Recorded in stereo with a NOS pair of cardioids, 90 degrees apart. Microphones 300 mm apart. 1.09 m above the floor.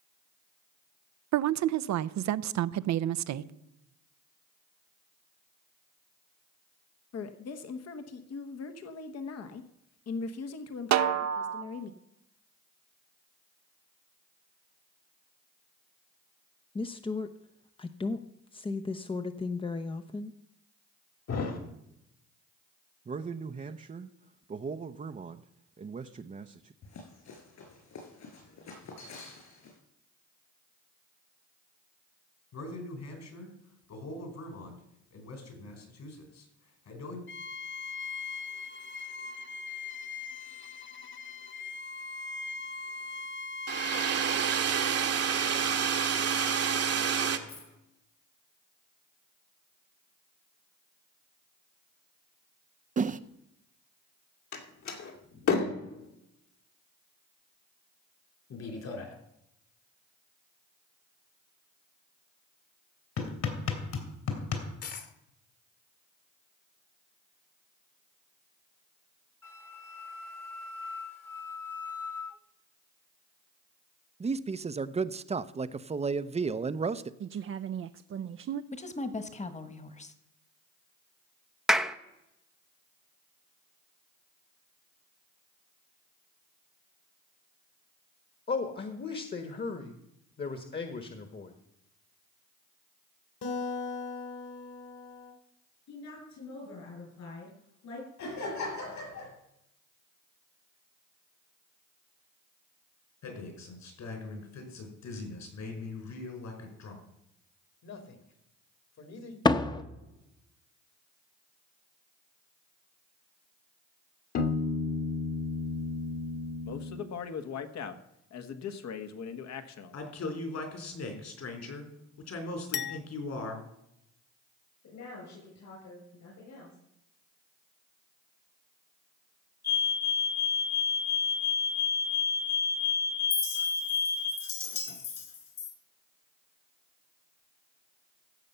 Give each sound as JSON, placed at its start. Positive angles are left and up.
{"t": 1.3, "sound": "a woman speaking", "azimuth_deg": -70, "distance_m": 0.6}
{"t": 7.1, "sound": "a woman speaking", "azimuth_deg": 55, "distance_m": 1.1}
{"t": 10.9, "sound": "a snare drum", "azimuth_deg": -70, "distance_m": 0.9}
{"t": 16.8, "sound": "a woman speaking", "azimuth_deg": 20, "distance_m": 0.7}
{"t": 21.3, "sound": "a thud", "azimuth_deg": 60, "distance_m": 2.0}
{"t": 23.1, "sound": "a man speaking", "azimuth_deg": -25, "distance_m": 0.6}
{"t": 26.8, "sound": "running footsteps", "azimuth_deg": 65, "distance_m": 5.5}
{"t": 32.5, "sound": "a man speaking", "azimuth_deg": 65, "distance_m": 4.5}
{"t": 37.3, "sound": "a violin", "azimuth_deg": 40, "distance_m": 0.8}
{"t": 43.7, "sound": "a hair dryer", "azimuth_deg": -55, "distance_m": 1.2}
{"t": 47.5, "sound": "a dropped coin", "azimuth_deg": 70, "distance_m": 4.0}
{"t": 53.0, "sound": "a whoosh", "azimuth_deg": -25, "distance_m": 0.5}
{"t": 54.5, "sound": "a door slam", "azimuth_deg": 65, "distance_m": 2.5}
{"t": 58.5, "sound": "a man speaking", "azimuth_deg": 60, "distance_m": 4.0}
{"t": 63.2, "sound": "hammering", "azimuth_deg": 65, "distance_m": 3.5}
{"t": 64.8, "sound": "a dropped coin", "azimuth_deg": 50, "distance_m": 2.0}
{"t": 69.4, "sound": "a flute", "azimuth_deg": 5, "distance_m": 1.3}
{"t": 74.2, "sound": "a man speaking", "azimuth_deg": -20, "distance_m": 0.6}
{"t": 77.2, "sound": "a woman speaking", "azimuth_deg": -45, "distance_m": 0.5}
{"t": 78.7, "sound": "a woman speaking", "azimuth_deg": 25, "distance_m": 1.5}
{"t": 81.7, "sound": "a clap", "azimuth_deg": 0, "distance_m": 0.6}
{"t": 88.5, "sound": "a man speaking", "azimuth_deg": 35, "distance_m": 1.5}
{"t": 93.4, "sound": "a guitar", "azimuth_deg": 65, "distance_m": 3.0}
{"t": 95.9, "sound": "a woman speaking", "azimuth_deg": 70, "distance_m": 7.5}
{"t": 98.2, "sound": "laughter", "azimuth_deg": 70, "distance_m": 7.5}
{"t": 103.2, "sound": "a man speaking", "azimuth_deg": 65, "distance_m": 5.5}
{"t": 107.8, "sound": "a man speaking", "azimuth_deg": 60, "distance_m": 3.0}
{"t": 109.5, "sound": "a door slam", "azimuth_deg": 15, "distance_m": 0.9}
{"t": 114.3, "sound": "a piano", "azimuth_deg": 60, "distance_m": 2.0}
{"t": 116.7, "sound": "a man speaking", "azimuth_deg": 65, "distance_m": 1.4}
{"t": 119.9, "sound": "a man speaking", "azimuth_deg": 60, "distance_m": 4.0}
{"t": 122.7, "sound": "a clink", "azimuth_deg": 40, "distance_m": 0.6}
{"t": 124.8, "sound": "a woman speaking", "azimuth_deg": 70, "distance_m": 7.0}
{"t": 129.6, "sound": "a fire alarm", "azimuth_deg": 65, "distance_m": 6.5}
{"t": 133.3, "sound": "a clink", "azimuth_deg": 55, "distance_m": 3.5}